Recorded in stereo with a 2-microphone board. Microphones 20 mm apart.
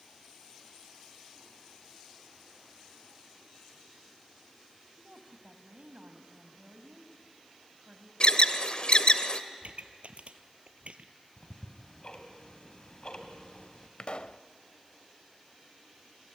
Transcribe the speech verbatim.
Don't put that rain on again, will you?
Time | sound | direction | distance
5.0 | a woman speaking | 65° right (ahead or behind) | 3 m
8.2 | an alarm | 50° left (ahead or behind) | 1.1 m
9.6 | a pop | 75° right (ahead or behind) | 1.4 m
11.4 | ticking | 40° left (ahead or behind) | 2.5 m
14.0 | a pop | 55° left (ahead or behind) | 0.6 m